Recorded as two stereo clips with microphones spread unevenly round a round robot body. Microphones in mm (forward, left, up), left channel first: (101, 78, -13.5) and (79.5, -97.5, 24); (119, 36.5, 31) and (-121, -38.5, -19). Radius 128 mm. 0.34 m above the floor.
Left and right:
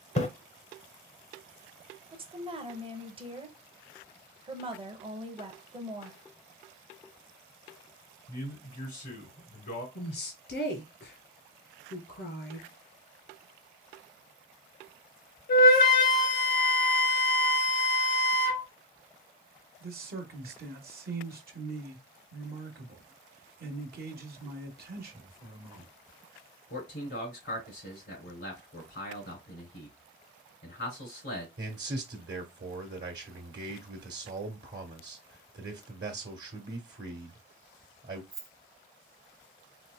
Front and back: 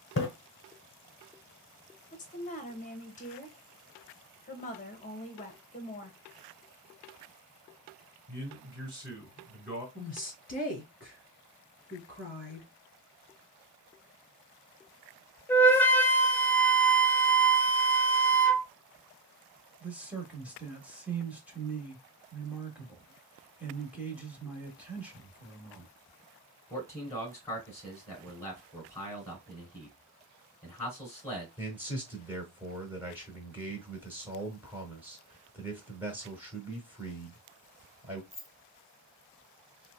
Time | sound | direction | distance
0.2 | a splash | 65° left | 1.0 m
2.1 | a woman speaking | 40° right | 0.9 m
8.3 | a man speaking | 115° left | 3 m
9.9 | a woman speaking | 80° left | 2.5 m
15.5 | a flute | 105° left | 0.7 m
19.8 | a man speaking | 95° right | 1.0 m
26.7 | a man speaking | 105° left | 2.5 m
31.6 | a man speaking | 95° right | 1.3 m
38.3 | keys jangling | 65° right | 0.9 m